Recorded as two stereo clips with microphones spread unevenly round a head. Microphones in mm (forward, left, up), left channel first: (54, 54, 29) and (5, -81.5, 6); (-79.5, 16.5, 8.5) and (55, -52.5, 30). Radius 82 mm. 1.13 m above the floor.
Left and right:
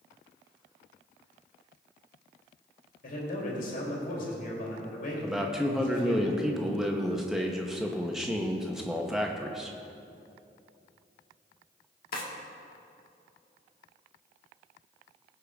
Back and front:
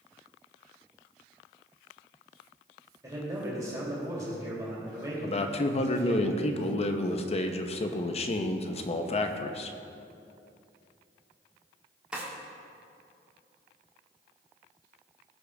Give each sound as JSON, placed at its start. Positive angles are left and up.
{"t": 3.0, "sound": "a man speaking", "azimuth_deg": 45, "distance_m": 3.0}
{"t": 5.2, "sound": "a man speaking", "azimuth_deg": 170, "distance_m": 0.8}
{"t": 12.1, "sound": "a drawer", "azimuth_deg": 55, "distance_m": 1.6}